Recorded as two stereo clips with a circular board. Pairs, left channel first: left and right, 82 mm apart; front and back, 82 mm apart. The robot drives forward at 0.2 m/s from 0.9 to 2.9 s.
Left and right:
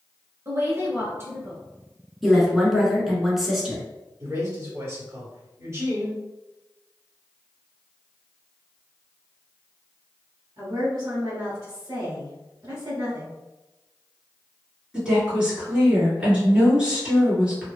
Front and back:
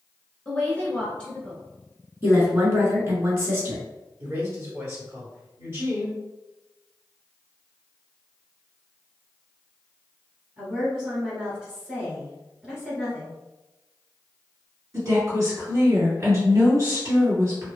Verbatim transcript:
Away they walked to the boat. He left one brother and one sister. He raised his voice and called, "Eugene!" A word was on my mouth to say, but I said nothing. The deck was clear, and no stir was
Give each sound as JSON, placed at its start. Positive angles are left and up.
{"t": 0.5, "sound": "a woman speaking", "azimuth_deg": -65, "distance_m": 1.4}
{"t": 2.2, "sound": "a woman speaking", "azimuth_deg": -175, "distance_m": 1.1}
{"t": 4.2, "sound": "a man speaking", "azimuth_deg": -130, "distance_m": 1.7}
{"t": 10.6, "sound": "a woman speaking", "azimuth_deg": -105, "distance_m": 1.6}
{"t": 14.9, "sound": "a woman speaking", "azimuth_deg": -165, "distance_m": 1.6}